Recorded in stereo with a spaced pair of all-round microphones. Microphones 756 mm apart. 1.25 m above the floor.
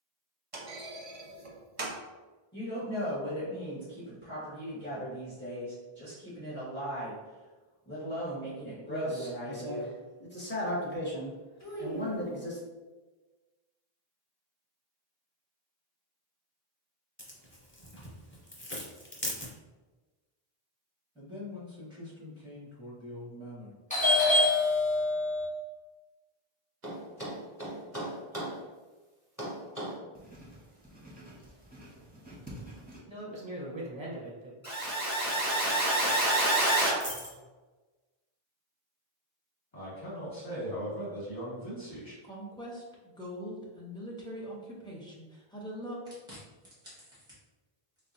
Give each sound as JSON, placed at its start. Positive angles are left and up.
{"t": 0.5, "sound": "a clunk", "side_deg": -50, "distance_m": 0.7}
{"t": 2.5, "sound": "a woman speaking", "side_deg": 15, "distance_m": 1.4}
{"t": 8.9, "sound": "a man speaking", "side_deg": 15, "distance_m": 0.8}
{"t": 11.6, "sound": "a child speaking", "side_deg": 20, "distance_m": 1.3}
{"t": 17.2, "sound": "tearing paper", "side_deg": 15, "distance_m": 0.5}
{"t": 21.1, "sound": "a man speaking", "side_deg": -5, "distance_m": 1.1}
{"t": 23.9, "sound": "a doorbell", "side_deg": 10, "distance_m": 0.9}
{"t": 26.8, "sound": "a thud", "side_deg": -5, "distance_m": 1.0}
{"t": 30.1, "sound": "writing", "side_deg": -15, "distance_m": 0.6}
{"t": 33.1, "sound": "a man speaking", "side_deg": -40, "distance_m": 0.9}
{"t": 34.6, "sound": "an alarm", "side_deg": 15, "distance_m": 1.5}
{"t": 37.0, "sound": "a dropped coin", "side_deg": 10, "distance_m": 0.6}
{"t": 39.7, "sound": "a man speaking", "side_deg": 30, "distance_m": 1.7}
{"t": 42.2, "sound": "a woman speaking", "side_deg": 5, "distance_m": 0.6}
{"t": 46.1, "sound": "chewing", "side_deg": -5, "distance_m": 1.2}